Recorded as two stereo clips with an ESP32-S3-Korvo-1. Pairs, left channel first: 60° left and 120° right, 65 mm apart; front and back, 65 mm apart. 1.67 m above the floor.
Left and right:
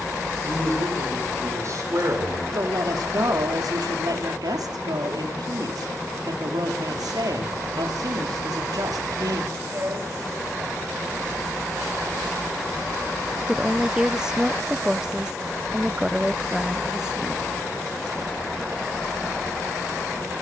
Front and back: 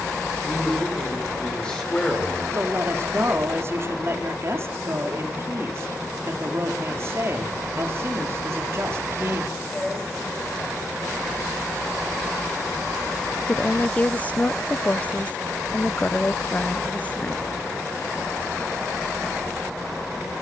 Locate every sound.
0.5 s a man speaking: 75° right, 6.5 m
2.5 s a woman speaking: 130° right, 4.5 m
9.5 s a woman speaking: 75° right, 8.5 m
13.4 s a woman speaking: 45° right, 0.5 m